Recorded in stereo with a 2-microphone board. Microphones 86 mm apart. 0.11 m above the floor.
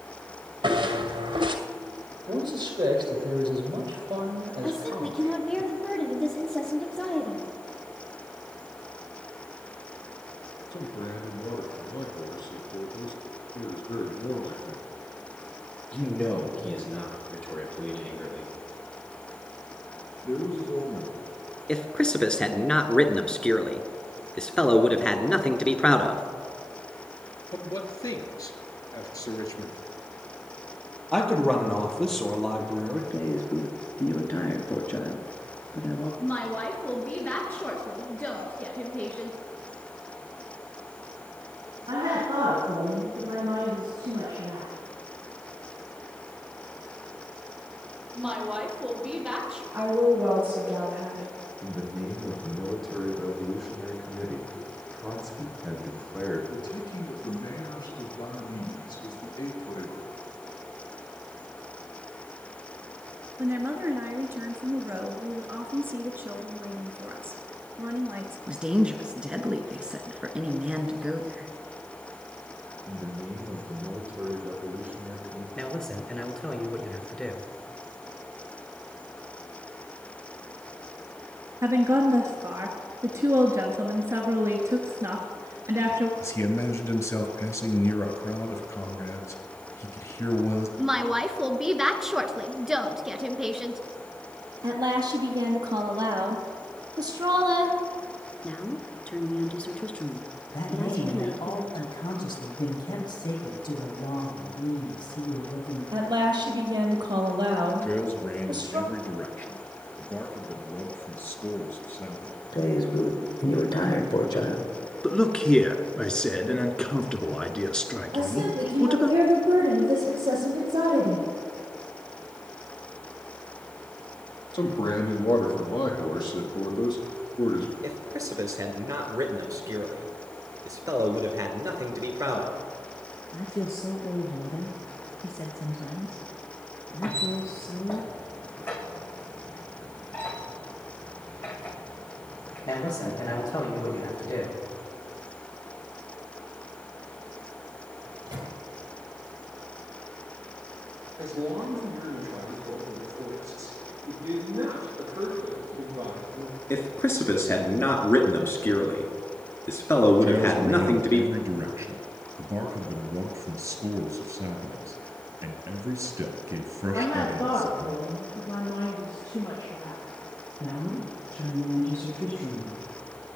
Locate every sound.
0.6 s footsteps: 85° right, 2.0 m
2.3 s a man speaking: 65° right (ahead or behind), 4 m
4.6 s a woman speaking: 10° left (ahead or behind), 3 m
10.7 s a man speaking: 60° left (ahead or behind), 4 m
15.9 s a man speaking: 20° left (ahead or behind), 4.5 m
20.2 s a man speaking: 35° left (ahead or behind), 2 m
21.7 s a man speaking: 10° left (ahead or behind), 1.1 m
27.5 s a man speaking: 50° left (ahead or behind), 1.6 m
31.1 s a man speaking: 5° left (ahead or behind), 3 m
33.1 s a man speaking: 35° left (ahead or behind), 1.5 m
36.2 s a woman speaking: 20° left (ahead or behind), 1.9 m
41.9 s a woman speaking: 75° right (ahead or behind), 7 m
48.1 s a woman speaking: 10° right (ahead or behind), 4 m
49.7 s a woman speaking: 25° right (ahead or behind), 6.5 m
51.6 s a man speaking: 5° left (ahead or behind), 5 m
56.5 s a man speaking: 75° left (ahead or behind), 6.5 m
63.4 s a woman speaking: 30° right (ahead or behind), 1.8 m
68.5 s a woman speaking: 10° right (ahead or behind), 1.2 m
72.9 s a man speaking: 20° right (ahead or behind), 3.5 m
75.5 s a man speaking: 10° left (ahead or behind), 1.5 m
81.6 s a woman speaking: 35° right (ahead or behind), 1.5 m
86.2 s a man speaking: 35° left (ahead or behind), 2 m
90.8 s a woman speaking: 5° right (ahead or behind), 1.2 m
94.6 s a woman speaking: 55° right (ahead or behind), 2.5 m
98.4 s a woman speaking: 15° left (ahead or behind), 1.2 m
100.5 s a man speaking: 70° left (ahead or behind), 5 m
105.9 s a woman speaking: 65° right (ahead or behind), 2.5 m
107.8 s a man speaking: 25° left (ahead or behind), 2 m
112.5 s a man speaking: 70° left (ahead or behind), 4 m
115.0 s a man speaking: 10° left (ahead or behind), 1.2 m
118.1 s a woman speaking: 80° right, 7 m
124.5 s a man speaking: 65° left (ahead or behind), 4 m
127.8 s a man speaking: 45° right (ahead or behind), 2 m
133.3 s a woman speaking: 40° left (ahead or behind), 1.6 m
137.0 s a squeak: 30° left (ahead or behind), 3.5 m
142.7 s a man speaking: 55° left (ahead or behind), 5.5 m
148.0 s a microwave: 65° right (ahead or behind), 3 m
151.2 s a man speaking: 40° right (ahead or behind), 7 m
156.7 s a man speaking: 30° left (ahead or behind), 1.6 m
160.2 s a man speaking: 40° right (ahead or behind), 1.9 m
166.9 s a woman speaking: 50° left (ahead or behind), 3 m
170.6 s a woman speaking: 30° left (ahead or behind), 4 m